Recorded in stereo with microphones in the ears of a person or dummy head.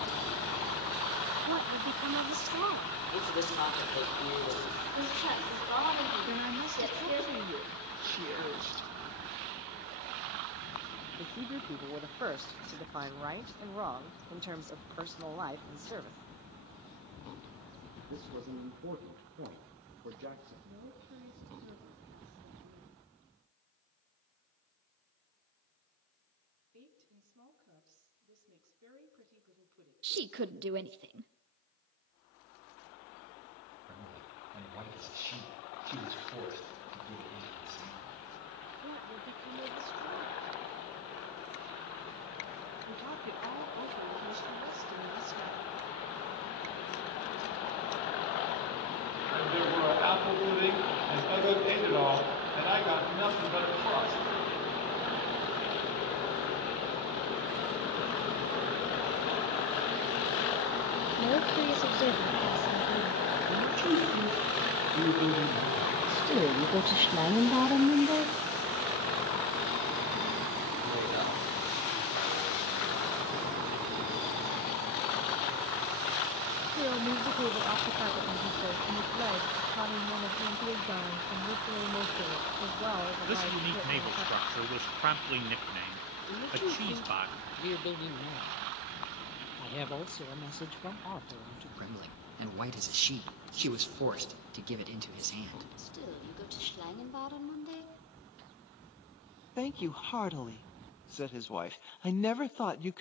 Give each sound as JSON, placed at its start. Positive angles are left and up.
{"t": 1.5, "sound": "a woman speaking", "side_deg": -75, "distance_m": 0.6}
{"t": 3.1, "sound": "a man speaking", "side_deg": 50, "distance_m": 5.5}
{"t": 5.0, "sound": "a woman speaking", "side_deg": -65, "distance_m": 4.5}
{"t": 6.3, "sound": "a woman speaking", "side_deg": -45, "distance_m": 2.0}
{"t": 11.2, "sound": "a man speaking", "side_deg": -20, "distance_m": 0.8}
{"t": 18.1, "sound": "a man speaking", "side_deg": -60, "distance_m": 2.0}
{"t": 20.6, "sound": "a woman speaking", "side_deg": -60, "distance_m": 2.5}
{"t": 26.7, "sound": "a woman speaking", "side_deg": -80, "distance_m": 3.5}
{"t": 30.0, "sound": "a woman speaking", "side_deg": -55, "distance_m": 0.7}
{"t": 33.9, "sound": "a man speaking", "side_deg": -15, "distance_m": 7.0}
{"t": 38.8, "sound": "a woman speaking", "side_deg": -50, "distance_m": 2.5}
{"t": 42.9, "sound": "a woman speaking", "side_deg": -85, "distance_m": 3.5}
{"t": 49.3, "sound": "a man speaking", "side_deg": -20, "distance_m": 9.0}
{"t": 61.2, "sound": "a woman speaking", "side_deg": 40, "distance_m": 1.0}
{"t": 63.5, "sound": "a man speaking", "side_deg": -80, "distance_m": 6.5}
{"t": 66.1, "sound": "a woman speaking", "side_deg": -10, "distance_m": 1.5}
{"t": 70.8, "sound": "a woman speaking", "side_deg": -55, "distance_m": 4.0}
{"t": 76.8, "sound": "a woman speaking", "side_deg": -20, "distance_m": 1.0}
{"t": 83.3, "sound": "a man speaking", "side_deg": -45, "distance_m": 0.5}
{"t": 86.3, "sound": "a man speaking", "side_deg": 55, "distance_m": 1.4}
{"t": 89.6, "sound": "a man speaking", "side_deg": 5, "distance_m": 0.5}
{"t": 91.8, "sound": "a man speaking", "side_deg": -75, "distance_m": 1.6}
{"t": 95.8, "sound": "a woman speaking", "side_deg": 80, "distance_m": 3.0}
{"t": 99.6, "sound": "a man speaking", "side_deg": 10, "distance_m": 0.7}